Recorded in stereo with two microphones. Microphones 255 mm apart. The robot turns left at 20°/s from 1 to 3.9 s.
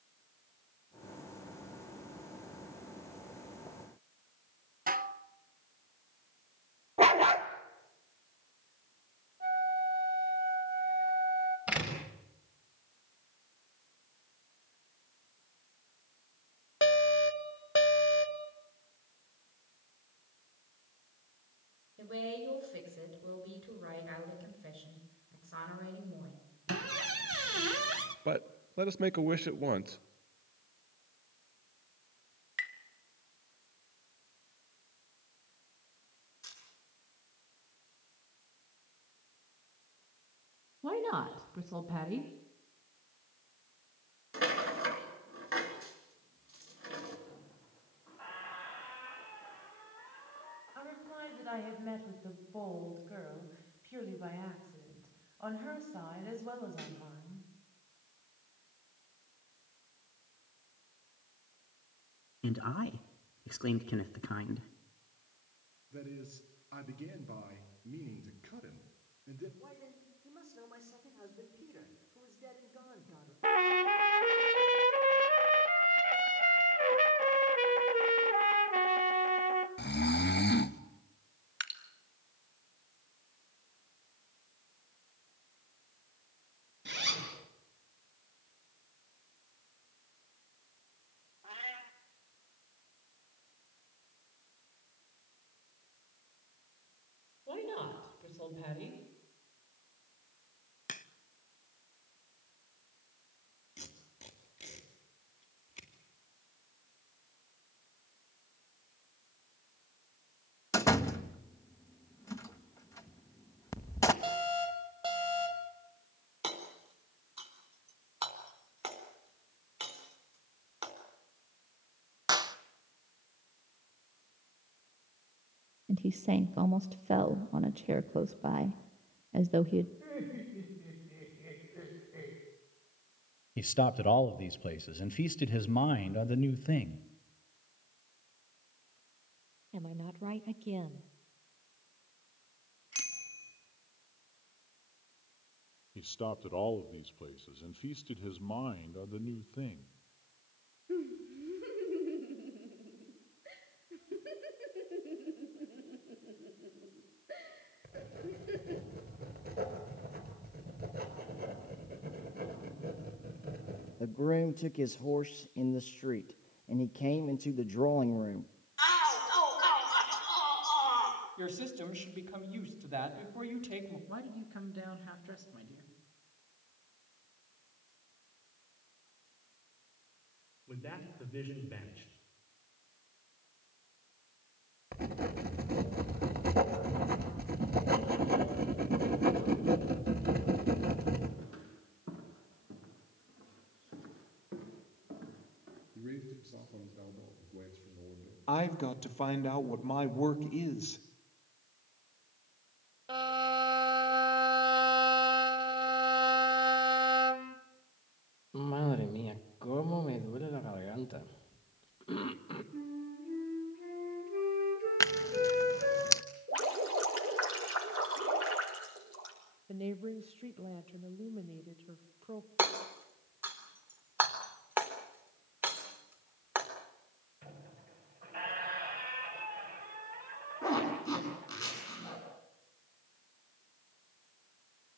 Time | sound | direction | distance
4.9 | dishes clattering | 35° right (ahead or behind) | 0.7 m
7.0 | a dog barking | 25° right (ahead or behind) | 1.4 m
9.4 | a flute | 40° right (ahead or behind) | 3.5 m
11.7 | a door slam | 5° right (ahead or behind) | 7.5 m
16.8 | an alarm | 55° left (ahead or behind) | 0.9 m
22.0 | a woman speaking | 55° right (ahead or behind) | 8.5 m
26.7 | a squeak | 70° right (ahead or behind) | 1.4 m
28.2 | a man speaking | 40° right (ahead or behind) | 0.7 m
32.6 | tapping | 55° right (ahead or behind) | 1.8 m
36.4 | a camera shutter | 15° left (ahead or behind) | 9.5 m
40.8 | a woman speaking | 15° right (ahead or behind) | 2.5 m
44.3 | a rattle | 60° right (ahead or behind) | 4 m
47.3 | a squeak | 10° left (ahead or behind) | 8 m
50.8 | a woman speaking | 10° right (ahead or behind) | 9 m
56.8 | a snare drum | 45° right (ahead or behind) | 4 m
62.4 | a man speaking | 70° left (ahead or behind) | 0.8 m
65.9 | a man speaking | 50° right (ahead or behind) | 4 m
69.6 | a man speaking | 10° right (ahead or behind) | 6.5 m
73.4 | a trumpet | 35° right (ahead or behind) | 1.5 m
79.8 | snoring | 45° left (ahead or behind) | 0.7 m
81.6 | dripping | 50° right (ahead or behind) | 2.5 m
86.8 | a zipper | 45° right (ahead or behind) | 5 m
91.4 | a cat meowing | 25° right (ahead or behind) | 1.7 m
97.5 | a woman speaking | 25° left (ahead or behind) | 8.5 m
100.9 | a crack | 30° left (ahead or behind) | 0.9 m
103.8 | tape being pulled | 30° left (ahead or behind) | 3 m
110.7 | a door slam | 10° left (ahead or behind) | 1.3 m
114.2 | an alarm | 20° right (ahead or behind) | 4 m
116.4 | hammering | 25° right (ahead or behind) | 4 m
122.3 | a clap | 15° right (ahead or behind) | 0.9 m
125.9 | a woman speaking | 30° right (ahead or behind) | 0.6 m
130.0 | laughter | 10° right (ahead or behind) | 6.5 m
133.6 | a man speaking | 35° left (ahead or behind) | 0.9 m
139.7 | a woman speaking | 30° right (ahead or behind) | 1.0 m
142.9 | a bicycle bell | 75° right (ahead or behind) | 2.5 m
145.9 | a man speaking | 25° left (ahead or behind) | 0.7 m
150.9 | laughter | 45° right (ahead or behind) | 4.5 m
157.8 | writing | 40° right (ahead or behind) | 4.5 m
164.0 | a man speaking | 30° left (ahead or behind) | 0.5 m
168.8 | a shout | 15° left (ahead or behind) | 7.5 m
171.4 | a woman speaking | 30° right (ahead or behind) | 4.5 m
174.1 | a man speaking | 80° right | 4.5 m
180.7 | a man speaking | 10° left (ahead or behind) | 7 m
184.9 | writing | 40° right (ahead or behind) | 2.5 m
191.4 | footsteps | 75° right (ahead or behind) | 7 m
195.9 | a man speaking | 40° right (ahead or behind) | 4 m
198.5 | a man speaking | 25° left (ahead or behind) | 1.8 m
203.1 | a violin | 20° right (ahead or behind) | 1.5 m
208.5 | a cough | 20° left (ahead or behind) | 1.7 m
212.7 | a flute | 40° right (ahead or behind) | 7 m
215.0 | tearing paper | 15° left (ahead or behind) | 0.9 m
216.5 | dripping | 75° right (ahead or behind) | 6.5 m
219.7 | a woman speaking | 25° right (ahead or behind) | 2 m
222.6 | hammering | 10° right (ahead or behind) | 3.5 m
227.4 | a squeak | 40° right (ahead or behind) | 6 m
230.6 | a zipper | 15° left (ahead or behind) | 9.5 m